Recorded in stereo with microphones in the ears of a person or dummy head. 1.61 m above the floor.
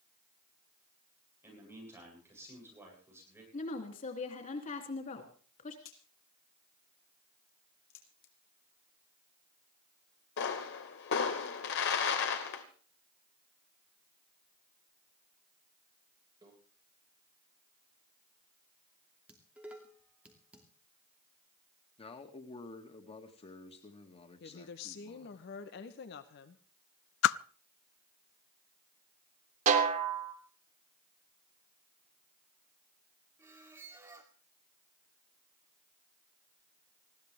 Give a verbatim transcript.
In a moment, Sylvia had unfastened the rope, pushed... Now a word about affairs that are not exactly. He has neither seen nor heard anything of him.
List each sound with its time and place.
1.4 s a man speaking: 15° right (ahead or behind), 9.5 m
3.5 s a woman speaking: 45° left (ahead or behind), 3.5 m
5.8 s a crack: 80° left, 3 m
10.4 s a pop: 65° left (ahead or behind), 2.5 m
16.4 s a microwave: 20° right (ahead or behind), 6 m
19.3 s dishes clattering: 5° right (ahead or behind), 2.5 m
22.0 s a man speaking: 30° left (ahead or behind), 1.8 m
24.4 s a woman speaking: 60° left (ahead or behind), 1.2 m
27.2 s a whoosh: 60° left (ahead or behind), 0.5 m
29.7 s a snare drum: 40° right (ahead or behind), 1.8 m
33.4 s a squeak: 15° right (ahead or behind), 2.5 m